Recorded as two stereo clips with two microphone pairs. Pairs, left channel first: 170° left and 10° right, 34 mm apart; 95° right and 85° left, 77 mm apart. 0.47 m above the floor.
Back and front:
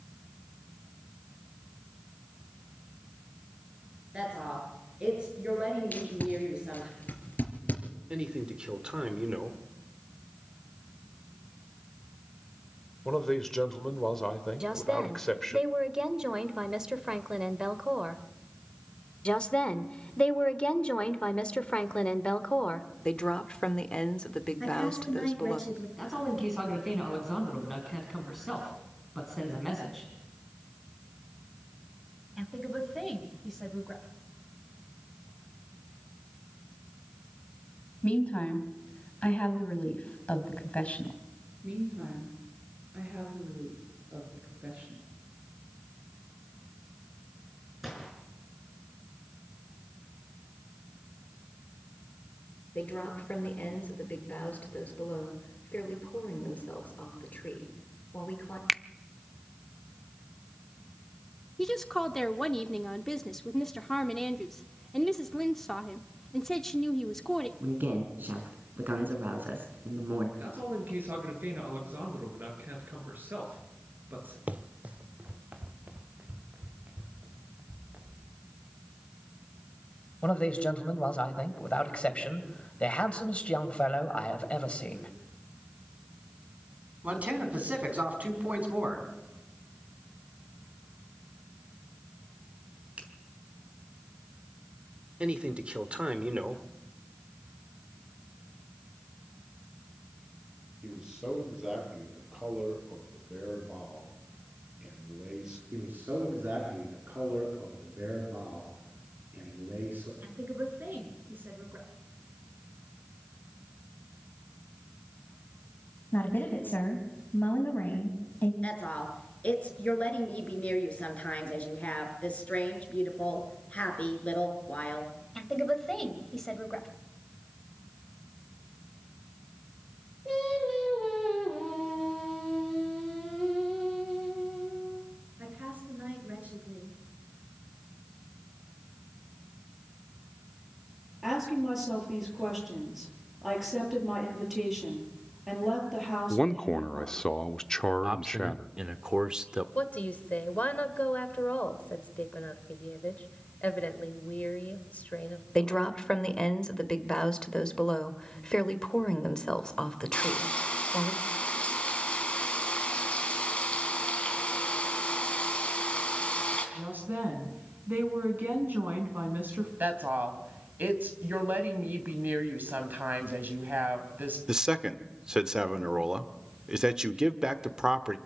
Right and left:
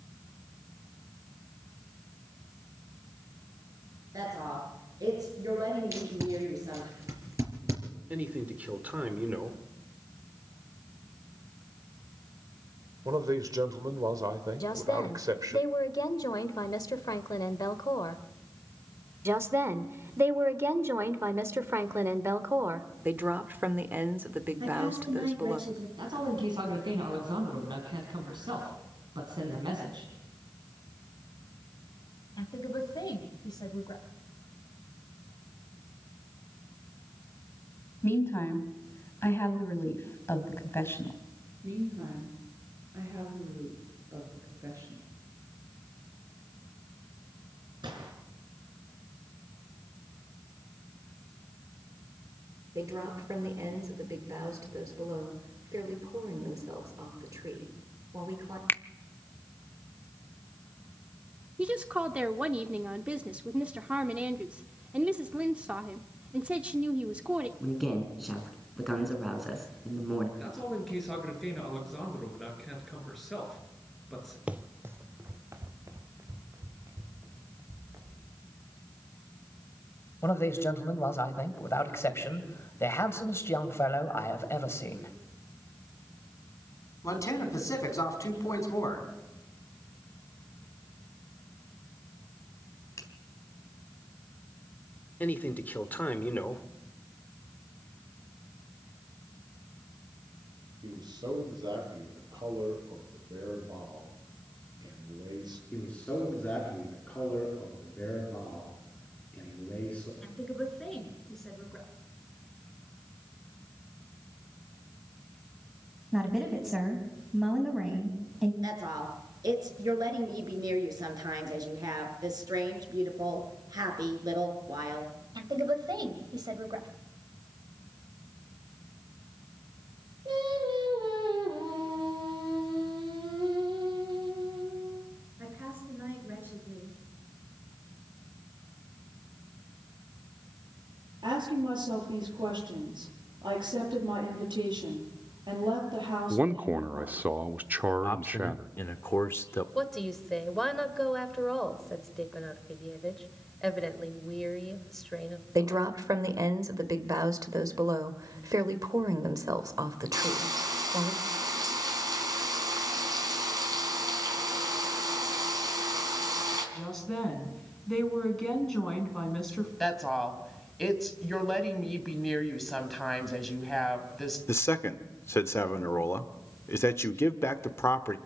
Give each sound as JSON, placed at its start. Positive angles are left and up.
{"t": 4.1, "sound": "a woman speaking", "azimuth_deg": 50, "distance_m": 8.0}
{"t": 5.9, "sound": "tape being pulled", "azimuth_deg": 135, "distance_m": 4.0}
{"t": 8.1, "sound": "a man speaking", "azimuth_deg": 30, "distance_m": 1.8}
{"t": 13.1, "sound": "a man speaking", "azimuth_deg": 90, "distance_m": 2.0}
{"t": 14.6, "sound": "a woman speaking", "azimuth_deg": -80, "distance_m": 1.3}
{"t": 19.2, "sound": "a woman speaking", "azimuth_deg": 125, "distance_m": 1.4}
{"t": 23.1, "sound": "a woman speaking", "azimuth_deg": 130, "distance_m": 1.1}
{"t": 24.6, "sound": "a woman speaking", "azimuth_deg": 85, "distance_m": 6.5}
{"t": 26.0, "sound": "a man speaking", "azimuth_deg": 80, "distance_m": 4.0}
{"t": 32.4, "sound": "a woman speaking", "azimuth_deg": -95, "distance_m": 3.0}
{"t": 38.0, "sound": "a woman speaking", "azimuth_deg": -150, "distance_m": 3.5}
{"t": 41.6, "sound": "a woman speaking", "azimuth_deg": 35, "distance_m": 8.5}
{"t": 47.8, "sound": "a gunshot", "azimuth_deg": 70, "distance_m": 6.5}
{"t": 52.8, "sound": "a woman speaking", "azimuth_deg": 125, "distance_m": 7.5}
{"t": 58.7, "sound": "a finger snap", "azimuth_deg": -100, "distance_m": 0.5}
{"t": 61.6, "sound": "a woman speaking", "azimuth_deg": 115, "distance_m": 0.8}
{"t": 67.6, "sound": "a man speaking", "azimuth_deg": -5, "distance_m": 4.0}
{"t": 70.4, "sound": "a man speaking", "azimuth_deg": -5, "distance_m": 8.0}
{"t": 74.5, "sound": "running footsteps", "azimuth_deg": 15, "distance_m": 0.7}
{"t": 80.2, "sound": "a man speaking", "azimuth_deg": -145, "distance_m": 3.0}
{"t": 87.0, "sound": "a man speaking", "azimuth_deg": -50, "distance_m": 5.0}
{"t": 93.0, "sound": "a finger snap", "azimuth_deg": -50, "distance_m": 3.5}
{"t": 95.2, "sound": "a man speaking", "azimuth_deg": -40, "distance_m": 1.6}
{"t": 100.8, "sound": "a man speaking", "azimuth_deg": 60, "distance_m": 10.0}
{"t": 105.7, "sound": "a man speaking", "azimuth_deg": -20, "distance_m": 6.5}
{"t": 110.2, "sound": "a woman speaking", "azimuth_deg": -10, "distance_m": 6.0}
{"t": 116.1, "sound": "a woman speaking", "azimuth_deg": 165, "distance_m": 3.5}
{"t": 118.6, "sound": "a woman speaking", "azimuth_deg": 120, "distance_m": 5.5}
{"t": 125.3, "sound": "a woman speaking", "azimuth_deg": 90, "distance_m": 3.0}
{"t": 130.2, "sound": "singing", "azimuth_deg": 75, "distance_m": 7.5}
{"t": 135.4, "sound": "a woman speaking", "azimuth_deg": 25, "distance_m": 8.0}
{"t": 141.2, "sound": "a woman speaking", "azimuth_deg": 70, "distance_m": 9.0}
{"t": 146.3, "sound": "a man speaking", "azimuth_deg": 120, "distance_m": 0.7}
{"t": 148.0, "sound": "a man speaking", "azimuth_deg": -60, "distance_m": 0.9}
{"t": 149.8, "sound": "a woman speaking", "azimuth_deg": 180, "distance_m": 2.0}
{"t": 155.6, "sound": "a woman speaking", "azimuth_deg": 110, "distance_m": 1.6}
{"t": 160.1, "sound": "frying", "azimuth_deg": 115, "distance_m": 3.5}
{"t": 166.8, "sound": "a woman speaking", "azimuth_deg": -10, "distance_m": 5.0}
{"t": 169.8, "sound": "a woman speaking", "azimuth_deg": -5, "distance_m": 3.5}
{"t": 174.5, "sound": "a man speaking", "azimuth_deg": -65, "distance_m": 1.0}